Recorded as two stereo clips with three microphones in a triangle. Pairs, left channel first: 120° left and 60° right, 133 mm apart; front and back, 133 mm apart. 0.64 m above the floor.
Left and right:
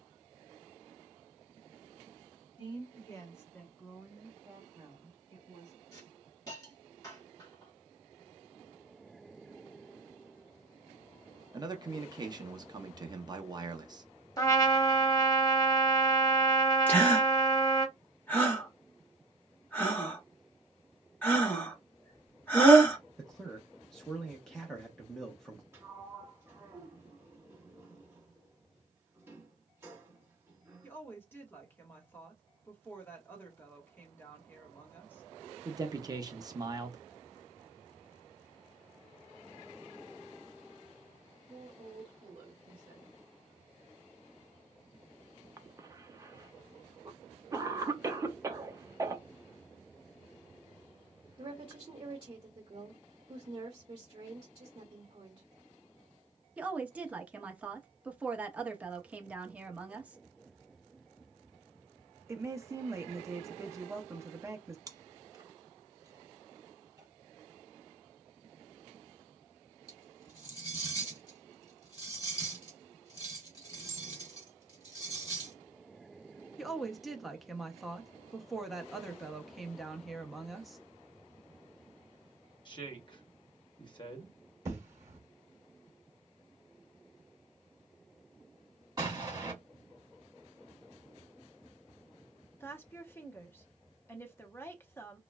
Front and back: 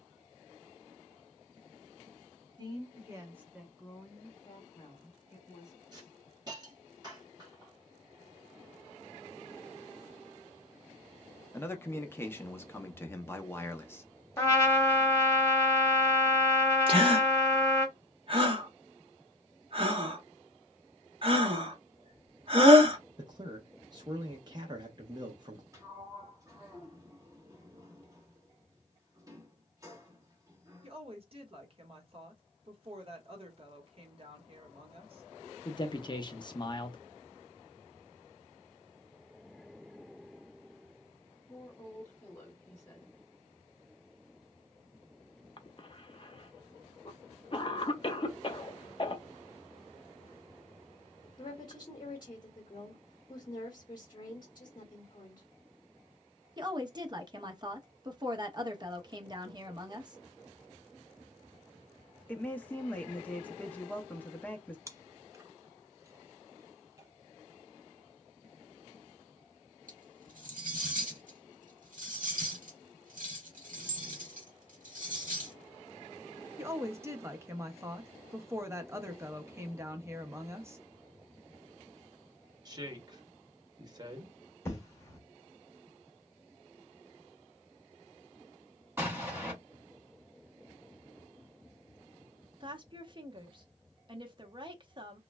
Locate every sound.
2.6 s a woman speaking: 145° left, 1.1 m; by 5.8 s 25° right, 1.4 m
5.9 s a hiss: 155° left, 1.4 m
11.5 s a man speaking: 55° right, 0.6 m
14.4 s a trumpet: 65° left, 0.8 m
16.9 s a gasp: 170° right, 1.1 m
23.2 s a man speaking: 160° right, 0.7 m
25.7 s a sliding door: 125° right, 1.0 m
30.8 s a woman speaking: 170° right, 1.2 m
35.6 s a man speaking: 20° right, 0.6 m
41.5 s a woman speaking: 65° right, 1.1 m
45.6 s a cough: 10° right, 0.6 m
51.4 s a woman speaking: 40° right, 1.0 m
56.6 s a woman speaking: 135° right, 0.7 m
62.3 s a woman speaking: 55° right, 0.5 m
64.9 s chewing: 115° right, 0.5 m
69.9 s cutlery clinking: straight behind, 1.3 m
76.6 s a woman speaking: 150° right, 0.6 m
82.7 s a woman speaking: 145° left, 0.8 m
84.7 s an explosion: 45° right, 1.3 m
89.0 s an explosion: 110° right, 1.8 m
92.6 s a woman speaking: straight behind, 0.7 m